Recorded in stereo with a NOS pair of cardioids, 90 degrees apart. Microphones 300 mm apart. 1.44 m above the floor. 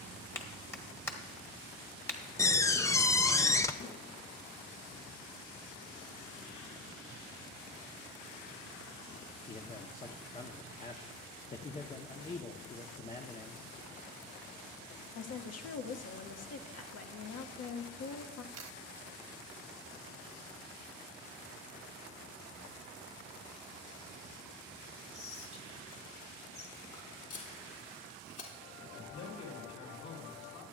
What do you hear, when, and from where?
0.3 s a clap: 10° left, 1.5 m
2.4 s a door slam: 10° left, 0.5 m
3.8 s a snare drum: 55° left, 6 m
9.5 s a man speaking: 20° left, 0.9 m
15.2 s a woman speaking: 55° left, 1.5 m
18.5 s a camera shutter: 55° right, 1.2 m
25.1 s whispering: 65° left, 4.5 m
27.3 s tape being pulled: 55° left, 3.5 m
28.9 s a man speaking: 65° left, 3.5 m